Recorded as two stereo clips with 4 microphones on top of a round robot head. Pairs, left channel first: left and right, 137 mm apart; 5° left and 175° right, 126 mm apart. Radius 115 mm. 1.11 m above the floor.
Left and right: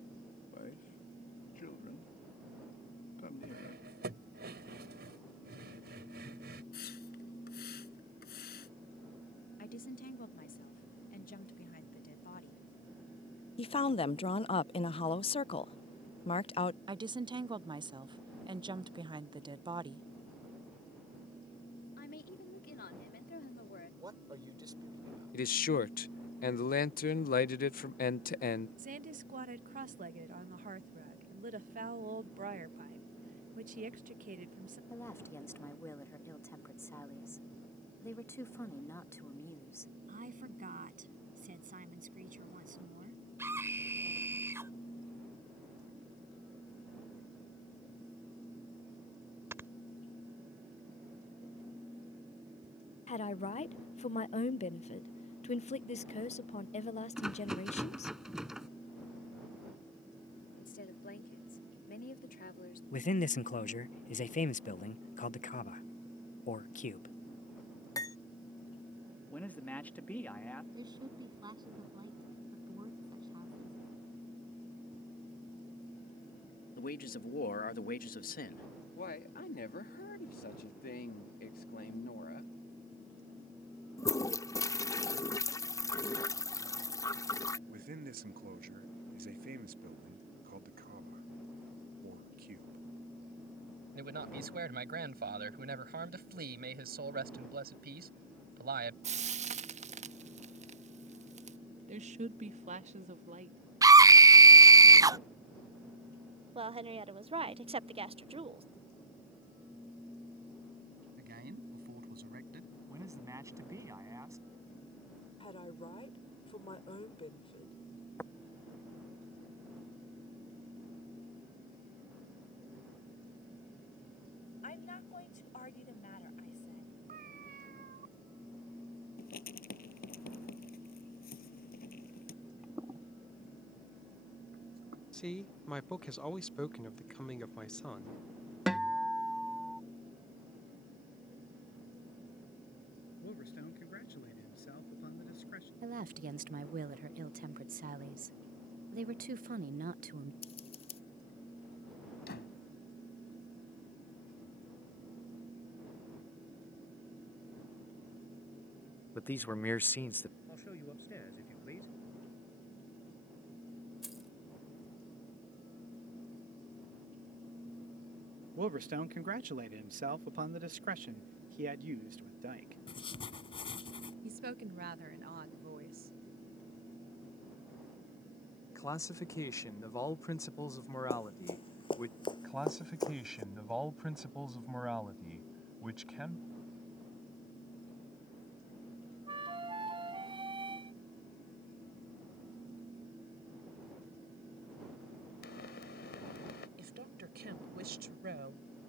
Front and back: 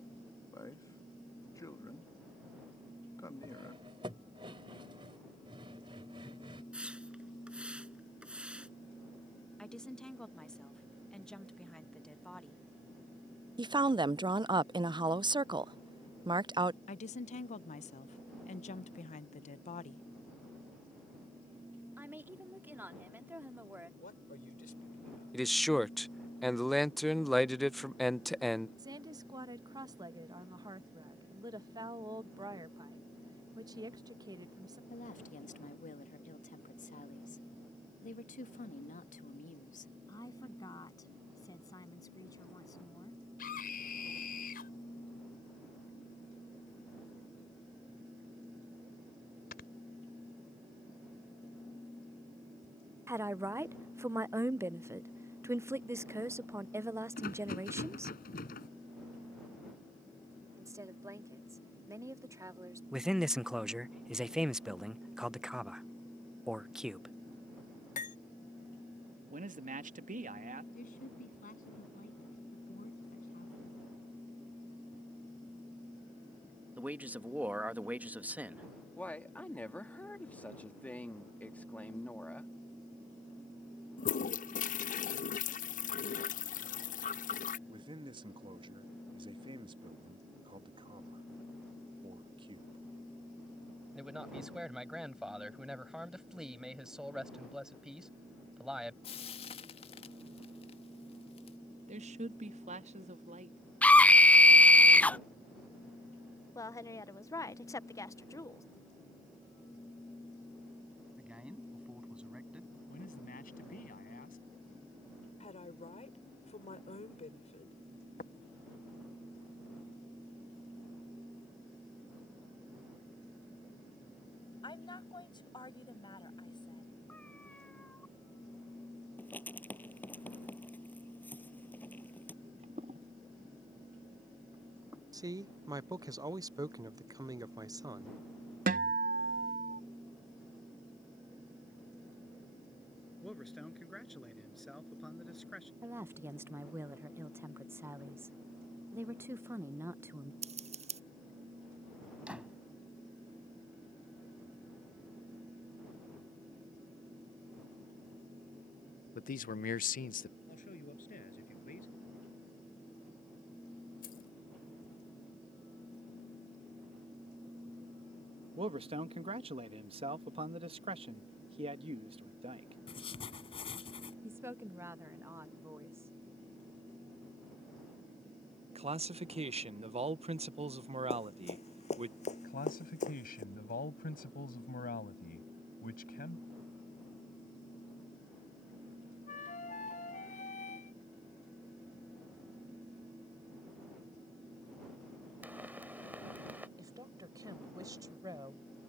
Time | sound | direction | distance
0.5 | a man speaking | 70° left | ?
3.4 | cutlery clinking | 110° right | ?
6.7 | a splash | 105° left | ?
9.6 | a woman speaking | 90° left | ?
13.6 | a woman speaking | 135° left | ?
16.9 | a woman speaking | 30° right | ?
22.0 | a woman speaking | 110° left | ?
24.0 | a man speaking | 30° right | ?
25.3 | a man speaking | 95° left | ?
28.8 | a woman speaking | 110° right | ?
34.9 | a woman speaking | 20° left | ?
40.1 | a woman speaking | 65° right | ?
43.4 | a scream | 15° right | ?
49.5 | snoring | 20° right | ?
53.1 | a woman speaking | 115° left | ?
57.2 | a rattle | 5° right | ?
60.5 | a woman speaking | 120° left | ?
62.9 | a man speaking | 100° left | ?
68.0 | cutlery clinking | 25° left | ?
69.3 | a man speaking | 170° left | ?
70.7 | a woman speaking | 30° right | ?
76.8 | a man speaking | 105° left | ?
79.0 | a woman speaking | 85° left | ?
84.0 | a toilet flushing | 20° left | ?
87.7 | a man speaking | 115° right | ?
94.0 | a man speaking | 90° right | ?
99.0 | frying | 50° right | ?
101.9 | a woman speaking | 135° right | ?
103.8 | a scream | 60° right | ?
106.5 | a woman speaking | 55° right | ?
111.2 | a man speaking | 90° right | ?
112.9 | a man speaking | 20° right | ?
115.4 | a woman speaking | 40° left | ?
118.2 | tapping | 15° left | ?
124.6 | a woman speaking | 60° left | ?
127.1 | a cat meowing | 80° right | ?
129.2 | writing | 80° left | ?
132.4 | footsteps | 170° left | ?
135.1 | a man speaking | 170° left | ?
138.7 | a guitar | straight behind | ?
143.2 | a man speaking | 95° left | ?
145.8 | a woman speaking | 100° right | ?
150.4 | scissors | 145° left | ?
152.3 | a door slam | 105° left | ?
159.2 | a man speaking | 15° left | ?
160.5 | a man speaking | 20° left | ?
164.0 | keys jangling | straight ahead | ?
168.6 | a man speaking | 120° right | ?
172.9 | writing | 45° left | ?
174.2 | a woman speaking | 100° right | ?
178.8 | a man speaking | 155° left | ?
181.1 | running footsteps | 45° left | ?
182.4 | a man speaking | 5° right | ?
189.3 | a flute | 35° right | ?
195.4 | a pop | 110° left | ?
196.8 | a woman speaking | 105° right | ?